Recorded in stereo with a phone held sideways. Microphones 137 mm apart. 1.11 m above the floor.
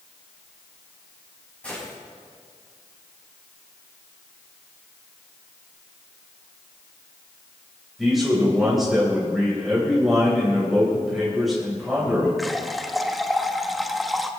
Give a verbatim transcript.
These were the ones that would read every line in their local papers and ponder over it.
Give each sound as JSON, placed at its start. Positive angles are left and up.
{"t": 1.6, "sound": "a gunshot", "side_deg": 10, "distance_m": 6.5}
{"t": 8.0, "sound": "a man speaking", "side_deg": 0, "distance_m": 4.5}
{"t": 12.4, "sound": "a running tap", "side_deg": 0, "distance_m": 1.0}